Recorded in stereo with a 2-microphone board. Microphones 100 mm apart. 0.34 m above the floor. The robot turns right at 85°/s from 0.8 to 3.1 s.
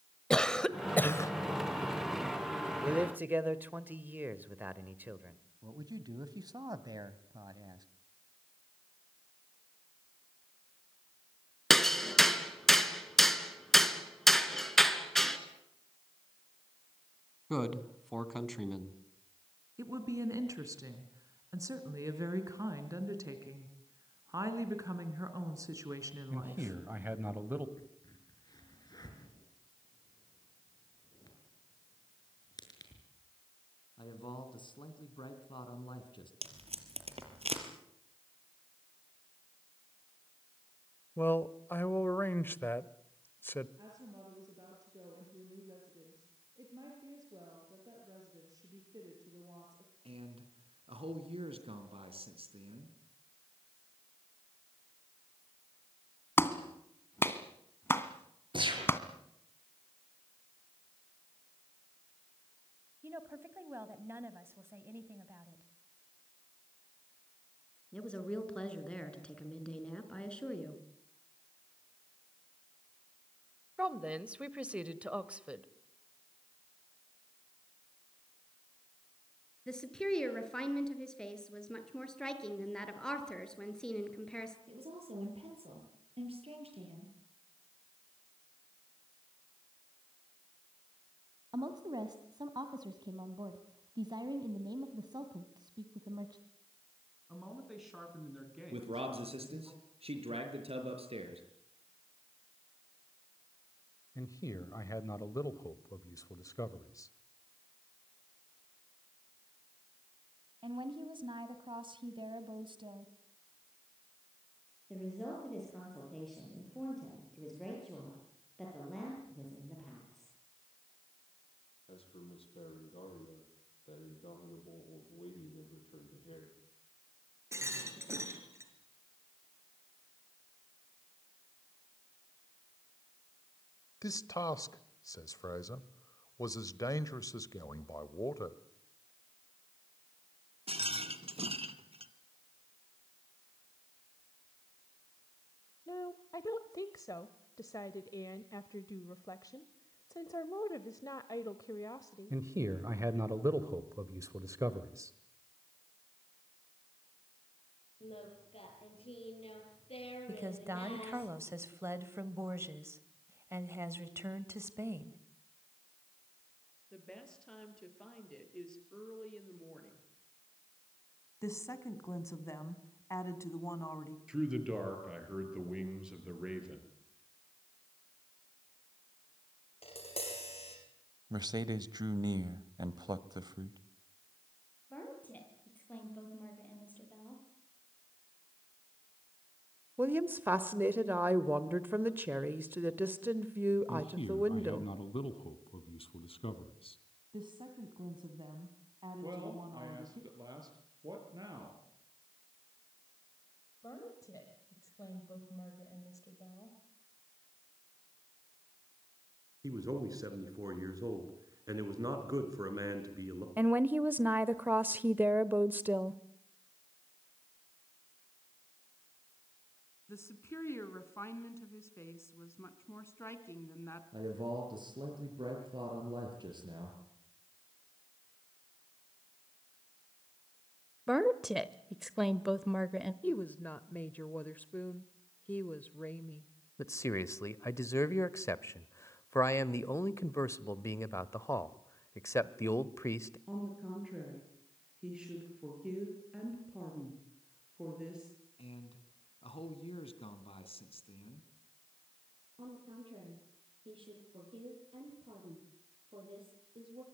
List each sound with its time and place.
0.3 s a cough: 10° left, 1.6 m; by 1.4 s 55° left, 1.6 m
2.8 s a man speaking: 10° right (ahead or behind), 1.4 m; by 5.4 s 20° right (ahead or behind), 1.4 m
5.6 s a man speaking: 40° right (ahead or behind), 1.6 m
11.7 s hammering: centre (ahead or behind), 2 m
17.5 s a man speaking: centre (ahead or behind), 2.5 m
19.8 s a woman speaking: 30° right (ahead or behind), 4 m
26.3 s a man speaking: 20° right (ahead or behind), 2 m
27.8 s a crack: 40° left (ahead or behind), 6 m
34.0 s a man speaking: 55° left (ahead or behind), 4 m
36.4 s tape being pulled: 80° right, 4.5 m
41.2 s a man speaking: 20° left (ahead or behind), 1.0 m
43.8 s a woman speaking: 35° right (ahead or behind), 6.5 m
50.0 s a man speaking: 70° right (ahead or behind), 4.5 m
56.4 s a clap: 25° left (ahead or behind), 2 m
58.5 s a gunshot: 55° right (ahead or behind), 7 m
63.0 s a woman speaking: 25° right (ahead or behind), 2.5 m
67.9 s a woman speaking: 10° left (ahead or behind), 5 m
73.8 s a woman speaking: 10° right (ahead or behind), 1.5 m
79.7 s a woman speaking: 5° left (ahead or behind), 4.5 m
84.7 s a woman speaking: 80° right, 7.5 m
91.5 s a woman speaking: 45° right (ahead or behind), 2 m
97.3 s a man speaking: centre (ahead or behind), 4.5 m
98.7 s a man speaking: 75° right (ahead or behind), 5.5 m
104.2 s a man speaking: 35° left (ahead or behind), 1.6 m
110.6 s a woman speaking: 55° right (ahead or behind), 2.5 m
114.9 s a woman speaking: centre (ahead or behind), 9.5 m
121.9 s a man speaking: 75° left (ahead or behind), 9 m
127.5 s a rattle: 30° right (ahead or behind), 5 m
134.0 s a man speaking: 35° left (ahead or behind), 1.4 m
140.7 s a rattle: 75° right (ahead or behind), 1.6 m
145.9 s a woman speaking: 40° left (ahead or behind), 1.1 m
152.3 s a man speaking: 30° right (ahead or behind), 1.7 m
158.0 s singing: 75° left (ahead or behind), 9.5 m
160.3 s a woman speaking: 25° right (ahead or behind), 2.0 m
166.9 s a woman speaking: 5° left (ahead or behind), 6.5 m
171.4 s a woman speaking: 30° left (ahead or behind), 3 m
174.3 s a man speaking: 10° right (ahead or behind), 6.5 m
179.8 s tapping: 85° left, 9 m
181.3 s a man speaking: 45° right (ahead or behind), 1.4 m
184.9 s a woman speaking: 15° left (ahead or behind), 9.5 m
190.0 s a woman speaking: 20° right (ahead or behind), 1.3 m
193.9 s a man speaking: 70° left (ahead or behind), 2.5 m
197.3 s a woman speaking: 50° right (ahead or behind), 3 m
199.2 s a man speaking: 40° right (ahead or behind), 7 m
203.8 s a woman speaking: 35° left (ahead or behind), 8 m
209.6 s a man speaking: 35° right (ahead or behind), 5 m
213.6 s a woman speaking: 20° right (ahead or behind), 0.8 m
220.1 s a woman speaking: 25° left (ahead or behind), 3 m
224.1 s a man speaking: 50° right (ahead or behind), 6 m
231.1 s a woman speaking: centre (ahead or behind), 0.9 m
233.2 s a woman speaking: 15° left (ahead or behind), 0.9 m
236.8 s a man speaking: 30° left (ahead or behind), 1.1 m
243.5 s a woman speaking: 10° right (ahead or behind), 7.5 m
248.6 s a man speaking: 70° left (ahead or behind), 3 m
252.6 s a woman speaking: 60° right (ahead or behind), 9 m